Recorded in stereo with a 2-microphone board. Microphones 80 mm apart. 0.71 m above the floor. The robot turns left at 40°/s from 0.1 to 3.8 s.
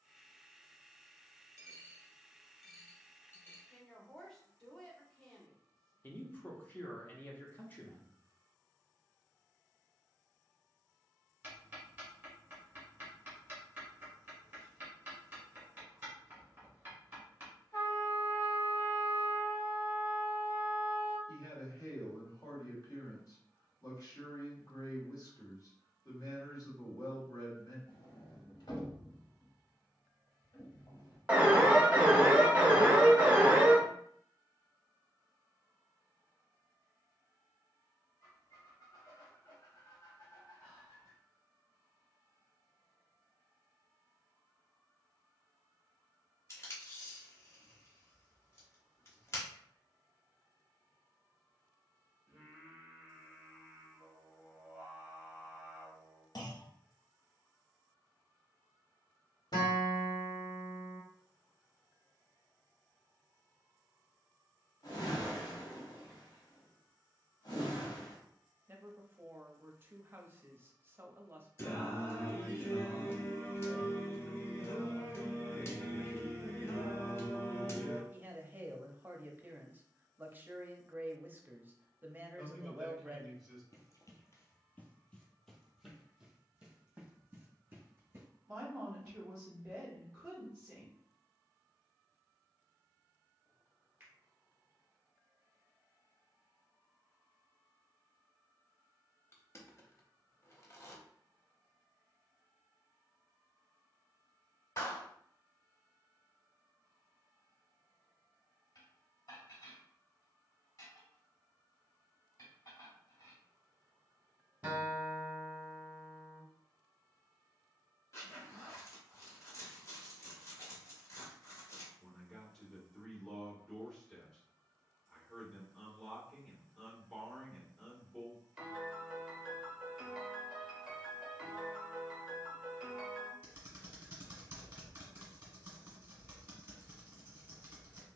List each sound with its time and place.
1.6 s a dropped coin: 45° right (ahead or behind), 1.0 m; by 3.6 s 35° left (ahead or behind), 1.0 m
3.7 s a woman speaking: centre (ahead or behind), 2.0 m; by 5.9 s 5° left (ahead or behind), 2.0 m
6.0 s a man speaking: 25° left (ahead or behind), 0.9 m
11.4 s ticking: 20° right (ahead or behind), 1.9 m
17.7 s a trumpet: 50° left (ahead or behind), 1.6 m
21.3 s a man speaking: 55° left (ahead or behind), 1.7 m
27.9 s a sliding door: 65° left (ahead or behind), 0.9 m
31.3 s an alarm: 15° right (ahead or behind), 0.9 m
38.2 s a squeak: 50° left (ahead or behind), 1.0 m
40.6 s whispering: 10° left (ahead or behind), 1.1 m
46.5 s tape being pulled: 35° left (ahead or behind), 1.1 m
52.3 s singing: 15° right (ahead or behind), 1.7 m
56.4 s a clunk: 60° left (ahead or behind), 0.7 m
59.5 s a guitar: 60° left (ahead or behind), 1.5 m
64.8 s a whoosh: 60° left (ahead or behind), 1.3 m
68.7 s a woman speaking: 30° right (ahead or behind), 0.6 m
71.6 s singing: 30° left (ahead or behind), 0.7 m
78.1 s a man speaking: 25° right (ahead or behind), 0.7 m
82.3 s a man speaking: 5° right (ahead or behind), 1.9 m
83.7 s running footsteps: 50° left (ahead or behind), 1.0 m; by 88.3 s 25° right (ahead or behind), 2.5 m
88.5 s a woman speaking: 10° right (ahead or behind), 2 m
94.0 s a finger snap: 25° right (ahead or behind), 2 m
99.3 s crushing: 35° left (ahead or behind), 0.7 m
104.8 s a clap: 45° left (ahead or behind), 1.8 m
108.8 s dishes clattering: 50° left (ahead or behind), 1.9 m
114.6 s a guitar: 20° right (ahead or behind), 1.5 m
118.1 s a zipper: 40° left (ahead or behind), 1.2 m
122.0 s a man speaking: 10° left (ahead or behind), 2 m
128.6 s a piano: 10° right (ahead or behind), 1.2 m
133.4 s typing on a keyboard: 30° right (ahead or behind), 1.4 m